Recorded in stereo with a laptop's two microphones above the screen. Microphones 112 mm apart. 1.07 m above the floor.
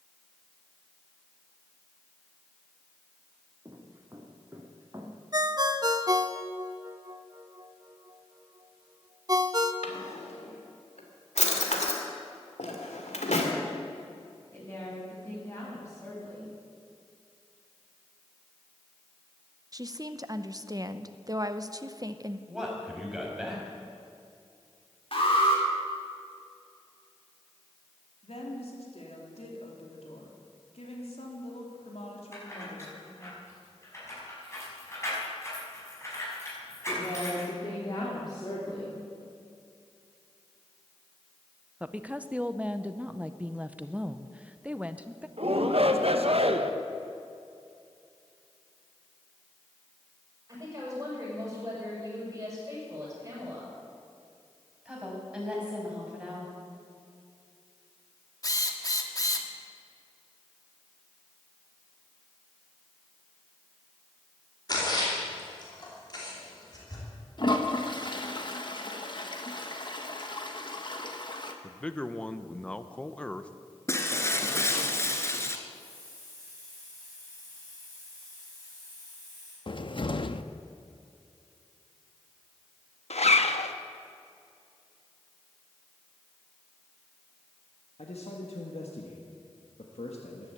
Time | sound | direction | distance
3.6 | footsteps | 25° right (ahead or behind) | 3.5 m
5.3 | a ringtone | 35° right (ahead or behind) | 0.8 m
9.8 | a drawer | 80° left | 2 m
14.5 | a woman speaking | 25° left (ahead or behind) | 7.5 m
19.7 | a woman speaking | 35° right (ahead or behind) | 0.8 m
22.5 | a man speaking | 5° right (ahead or behind) | 5 m
25.1 | an alarm | 55° left (ahead or behind) | 2.5 m
28.2 | a woman speaking | 65° left (ahead or behind) | 3 m
32.3 | keys jangling | 25° left (ahead or behind) | 6.5 m
36.9 | a woman speaking | 40° left (ahead or behind) | 3 m
41.8 | a woman speaking | 10° right (ahead or behind) | 0.6 m
45.4 | a shout | 60° right (ahead or behind) | 1.2 m
50.5 | a woman speaking | 30° right (ahead or behind) | 7 m
54.9 | a woman speaking | 10° right (ahead or behind) | 6 m
58.4 | a drill | 30° left (ahead or behind) | 1.0 m
64.7 | a splash | 40° left (ahead or behind) | 3 m
67.4 | a toilet flushing | 45° left (ahead or behind) | 1.5 m
71.6 | a man speaking | 10° left (ahead or behind) | 0.6 m
73.9 | breaking glass | 25° left (ahead or behind) | 1.2 m
75.7 | a hiss | 35° left (ahead or behind) | 5 m
79.7 | a cupboard door | 50° left (ahead or behind) | 0.7 m
83.1 | a zipper | 70° left (ahead or behind) | 0.9 m
88.0 | a man speaking | 65° left (ahead or behind) | 1.4 m